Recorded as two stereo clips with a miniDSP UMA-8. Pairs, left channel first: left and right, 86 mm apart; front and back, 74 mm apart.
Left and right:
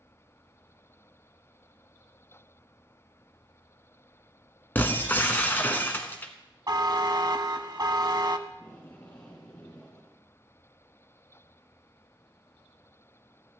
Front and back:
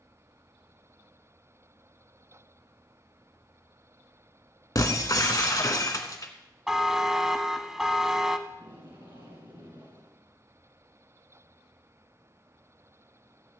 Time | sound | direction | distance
4.8 | breaking glass | 25° left | 1.0 m
6.7 | a buzzer | 100° right | 0.6 m
8.5 | tape being pulled | 155° left | 3.5 m